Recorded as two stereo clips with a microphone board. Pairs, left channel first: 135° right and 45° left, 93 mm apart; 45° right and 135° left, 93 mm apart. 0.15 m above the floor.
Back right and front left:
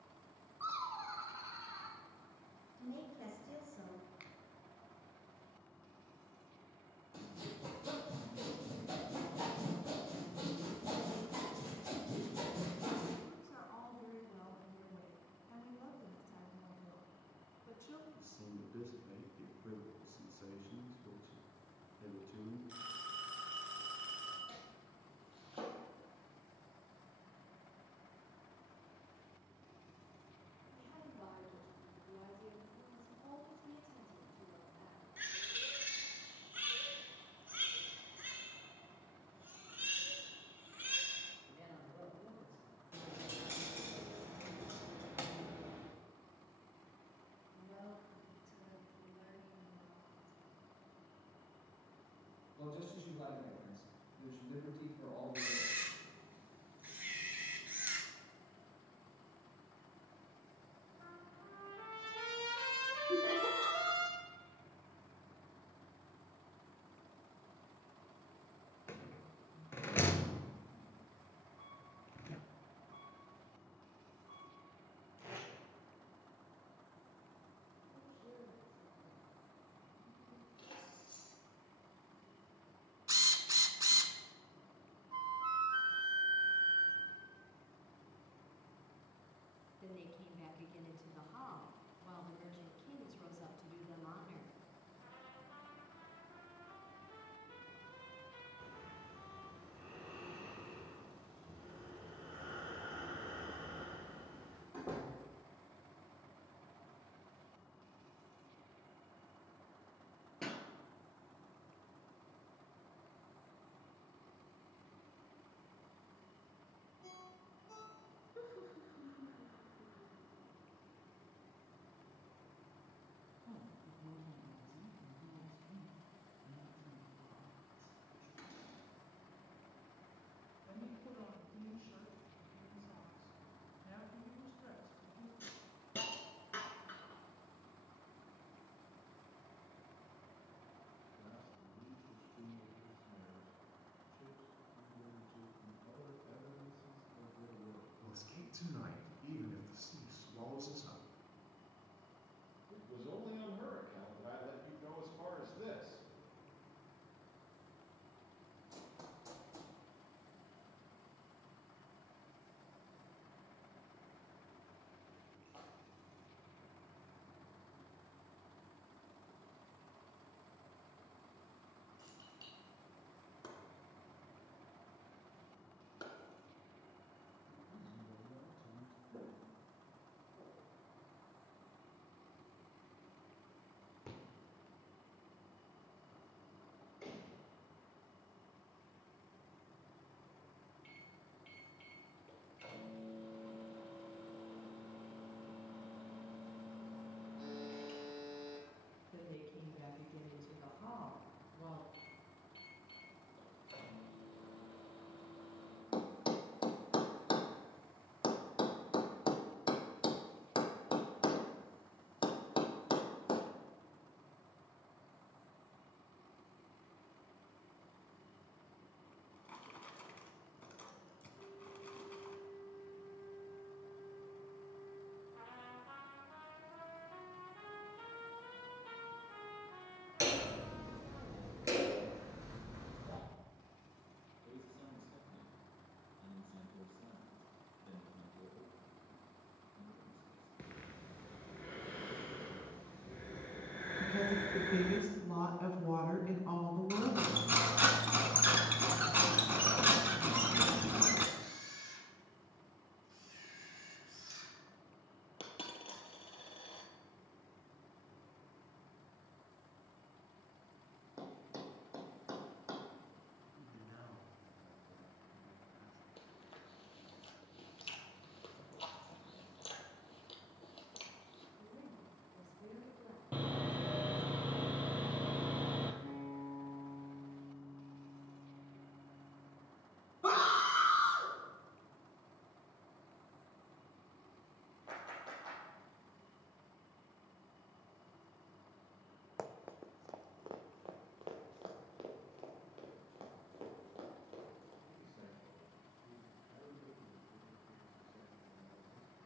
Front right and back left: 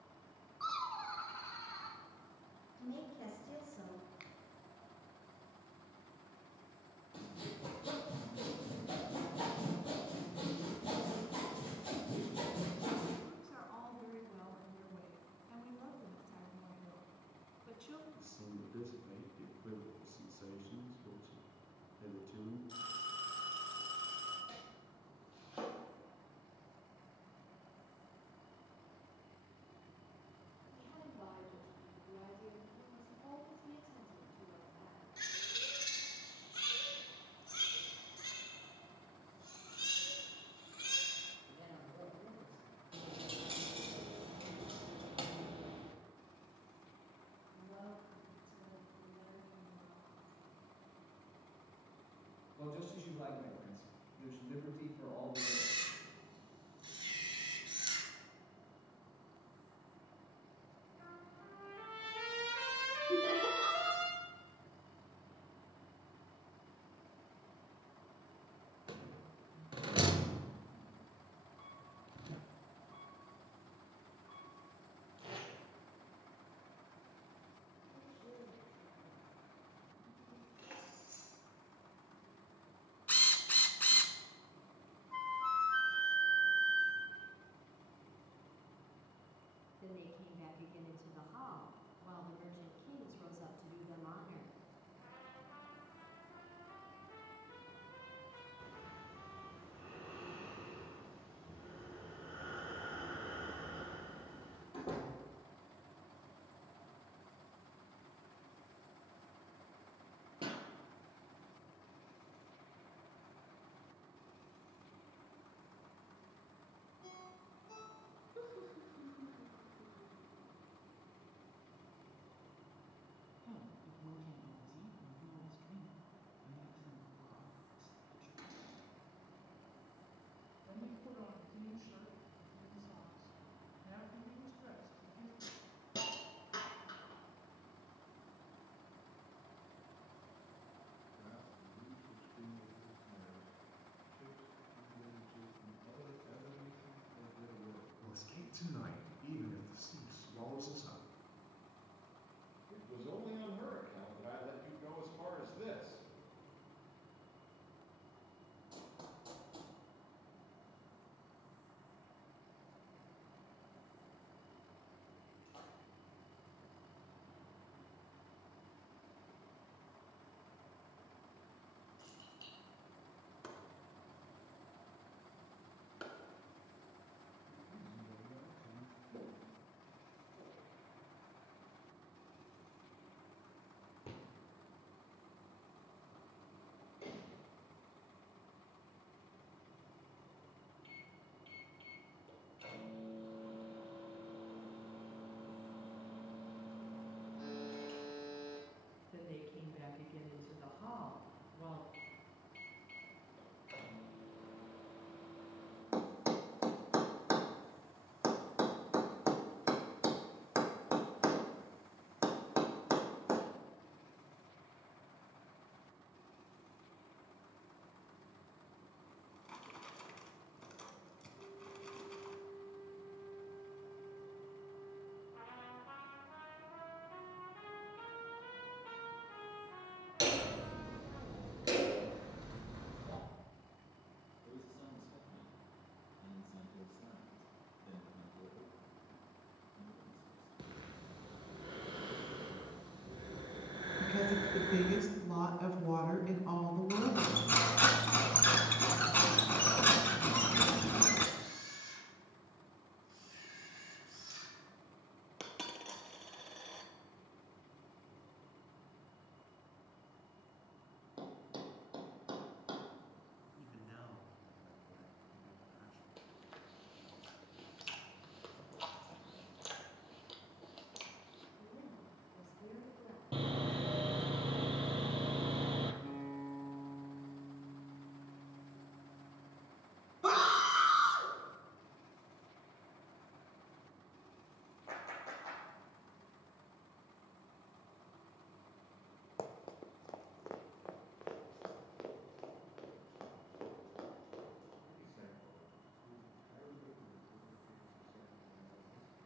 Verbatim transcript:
Make castizo. Groups are all very well in their way, and we love them at Sagamore Hill. But children seem to dissipate the equivocal sensations which hitherto Well, just as you like, my prince. There's liberty for all the world. Then they came back again into the hall, while the merchant kings rose up to do them honor. Then they put on a clean shirt and clean socks, and after he was dressed, he kissed her. Grasped the roots which grew over his hair, chips, branches, and other evidences of their work. We'll escape tonight, even if the sea swallows us up. It was only on her account that I let you go as far as this. Then they came back again into the hall, while Santo is silent. Then the front door opens and a woman steps in. Because it's the biggest lot of water in all the world. Even now, I recollect the big passion. The linen was very black. Santo, who is entirely ignorant of the case of Santo Analysis,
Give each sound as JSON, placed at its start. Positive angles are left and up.
{"t": 0.6, "sound": "laughter", "azimuth_deg": 45, "distance_m": 1.3}
{"t": 2.8, "sound": "a woman speaking", "azimuth_deg": -5, "distance_m": 2.5}
{"t": 4.2, "sound": "a finger snap", "azimuth_deg": 85, "distance_m": 0.8}
{"t": 7.1, "sound": "sawing", "azimuth_deg": -20, "distance_m": 4.5}
{"t": 13.2, "sound": "a woman speaking", "azimuth_deg": -150, "distance_m": 1.5}
{"t": 18.1, "sound": "a man speaking", "azimuth_deg": 95, "distance_m": 1.5}
{"t": 22.7, "sound": "a phone ringing", "azimuth_deg": -30, "distance_m": 1.6}
{"t": 24.5, "sound": "chopping", "azimuth_deg": 55, "distance_m": 3.0}
{"t": 30.7, "sound": "a woman speaking", "azimuth_deg": 30, "distance_m": 4.0}
{"t": 35.2, "sound": "a bird", "azimuth_deg": -20, "distance_m": 0.7}
{"t": 41.5, "sound": "a man speaking", "azimuth_deg": 110, "distance_m": 2.5}
{"t": 42.9, "sound": "a dropped coin", "azimuth_deg": 110, "distance_m": 1.6}
{"t": 47.5, "sound": "a woman speaking", "azimuth_deg": 140, "distance_m": 2.5}
{"t": 52.6, "sound": "a man speaking", "azimuth_deg": -110, "distance_m": 3.0}
{"t": 55.4, "sound": "a camera shutter", "azimuth_deg": 115, "distance_m": 1.0}
{"t": 61.0, "sound": "a trumpet", "azimuth_deg": 60, "distance_m": 3.0}
{"t": 63.1, "sound": "laughter", "azimuth_deg": -5, "distance_m": 4.0}
{"t": 68.9, "sound": "a rattle", "azimuth_deg": 160, "distance_m": 0.5}
{"t": 71.6, "sound": "a camera shutter", "azimuth_deg": 10, "distance_m": 4.5}
{"t": 75.2, "sound": "tape being pulled", "azimuth_deg": 105, "distance_m": 2.0}
{"t": 77.9, "sound": "a man speaking", "azimuth_deg": -5, "distance_m": 1.6}
{"t": 80.6, "sound": "keys jangling", "azimuth_deg": -155, "distance_m": 1.9}
{"t": 83.1, "sound": "a drill", "azimuth_deg": 15, "distance_m": 0.5}
{"t": 85.1, "sound": "a flute", "azimuth_deg": 35, "distance_m": 0.5}
{"t": 89.8, "sound": "a woman speaking", "azimuth_deg": 140, "distance_m": 1.3}
{"t": 95.0, "sound": "a trumpet", "azimuth_deg": 10, "distance_m": 2.5}
{"t": 98.6, "sound": "breathing", "azimuth_deg": -30, "distance_m": 4.5}
{"t": 104.7, "sound": "a door slam", "azimuth_deg": -25, "distance_m": 2.5}
{"t": 110.4, "sound": "a pop", "azimuth_deg": 140, "distance_m": 1.2}
{"t": 117.0, "sound": "a ringtone", "azimuth_deg": -85, "distance_m": 1.7}
{"t": 118.3, "sound": "laughter", "azimuth_deg": 165, "distance_m": 1.9}
{"t": 123.4, "sound": "a woman speaking", "azimuth_deg": 65, "distance_m": 1.2}
{"t": 128.4, "sound": "a cupboard door", "azimuth_deg": 165, "distance_m": 1.9}
{"t": 130.7, "sound": "a woman speaking", "azimuth_deg": 165, "distance_m": 1.8}
{"t": 135.4, "sound": "a hiss", "azimuth_deg": -70, "distance_m": 1.1}
{"t": 141.2, "sound": "a man speaking", "azimuth_deg": -110, "distance_m": 2.0}
{"t": 148.0, "sound": "a man speaking", "azimuth_deg": 5, "distance_m": 1.6}
{"t": 152.7, "sound": "a man speaking", "azimuth_deg": 80, "distance_m": 3.0}
{"t": 158.7, "sound": "running footsteps", "azimuth_deg": 95, "distance_m": 2.5}
{"t": 165.4, "sound": "a splash", "azimuth_deg": -25, "distance_m": 2.0}
{"t": 172.0, "sound": "keys jangling", "azimuth_deg": 0, "distance_m": 2.0}
{"t": 173.4, "sound": "chopping", "azimuth_deg": -125, "distance_m": 1.5}
{"t": 177.5, "sound": "a man speaking", "azimuth_deg": -155, "distance_m": 2.0}
{"t": 179.1, "sound": "footsteps", "azimuth_deg": 110, "distance_m": 1.1}
{"t": 184.1, "sound": "a rattle", "azimuth_deg": -50, "distance_m": 2.5}
{"t": 187.0, "sound": "an explosion", "azimuth_deg": -50, "distance_m": 2.5}
{"t": 190.8, "sound": "a microwave", "azimuth_deg": 125, "distance_m": 3.0}
{"t": 197.4, "sound": "a buzzer", "azimuth_deg": 10, "distance_m": 4.5}
{"t": 199.1, "sound": "a woman speaking", "azimuth_deg": -115, "distance_m": 2.0}
{"t": 201.9, "sound": "a microwave", "azimuth_deg": -120, "distance_m": 2.0}
{"t": 205.9, "sound": "a thud", "azimuth_deg": -160, "distance_m": 0.7}
{"t": 219.1, "sound": "a drawer", "azimuth_deg": -110, "distance_m": 0.9}
{"t": 221.3, "sound": "a flute", "azimuth_deg": 150, "distance_m": 1.9}
{"t": 225.3, "sound": "a trumpet", "azimuth_deg": 25, "distance_m": 2.5}
{"t": 230.2, "sound": "hammering", "azimuth_deg": 95, "distance_m": 2.5}
{"t": 234.4, "sound": "a man speaking", "azimuth_deg": 20, "distance_m": 3.5}
{"t": 240.6, "sound": "breathing", "azimuth_deg": 155, "distance_m": 1.1}
{"t": 244.0, "sound": "a woman speaking", "azimuth_deg": -115, "distance_m": 1.4}
{"t": 246.9, "sound": "cutlery clinking", "azimuth_deg": 0, "distance_m": 0.7}
{"t": 251.4, "sound": "a camera shutter", "azimuth_deg": 90, "distance_m": 3.5}
{"t": 255.4, "sound": "a dropped coin", "azimuth_deg": -130, "distance_m": 1.2}
{"t": 261.2, "sound": "a thud", "azimuth_deg": 105, "distance_m": 1.2}
{"t": 263.6, "sound": "a man speaking", "azimuth_deg": 40, "distance_m": 1.4}
{"t": 266.2, "sound": "chewing", "azimuth_deg": -140, "distance_m": 1.1}
{"t": 271.6, "sound": "a woman speaking", "azimuth_deg": 0, "distance_m": 2.5}
{"t": 273.3, "sound": "sawing", "azimuth_deg": 120, "distance_m": 0.8}
{"t": 276.0, "sound": "a guitar", "azimuth_deg": 75, "distance_m": 2.5}
{"t": 280.2, "sound": "a scream", "azimuth_deg": -155, "distance_m": 1.7}
{"t": 284.9, "sound": "a clap", "azimuth_deg": 5, "distance_m": 4.0}
{"t": 289.4, "sound": "running footsteps", "azimuth_deg": -40, "distance_m": 0.5}
{"t": 294.9, "sound": "a man speaking", "azimuth_deg": 85, "distance_m": 3.0}